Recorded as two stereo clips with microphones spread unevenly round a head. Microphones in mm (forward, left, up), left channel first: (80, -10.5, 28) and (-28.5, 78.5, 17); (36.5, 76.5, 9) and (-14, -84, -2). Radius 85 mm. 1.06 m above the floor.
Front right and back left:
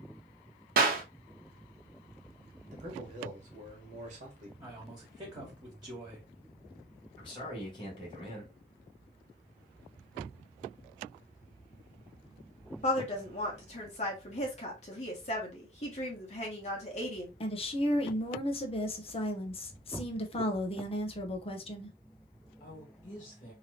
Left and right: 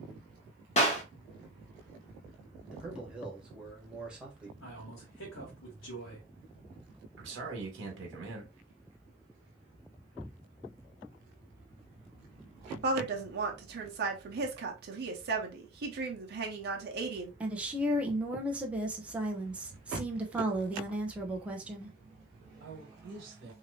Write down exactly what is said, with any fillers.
The Purple Hills were more softly. I almost hiccuped with joy. I'm sorry you can't take them in. Father doesn't want to turn aside from his cup till he is seventy. He dreams of hanging on to eighty. And a sheer, enormous abyss of silence seemed to follow the unanswerable question. How is that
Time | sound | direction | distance
0.8 | a clap | 130° left | 0.9 m
2.7 | a man speaking | 170° left | 1.2 m
4.6 | a man speaking | 80° left | 1.3 m
7.2 | a man speaking | 105° right | 1.4 m
12.8 | a woman speaking | 90° right | 1.0 m
17.4 | a woman speaking | 35° right | 0.7 m
22.6 | a woman speaking | 90° right | 1.5 m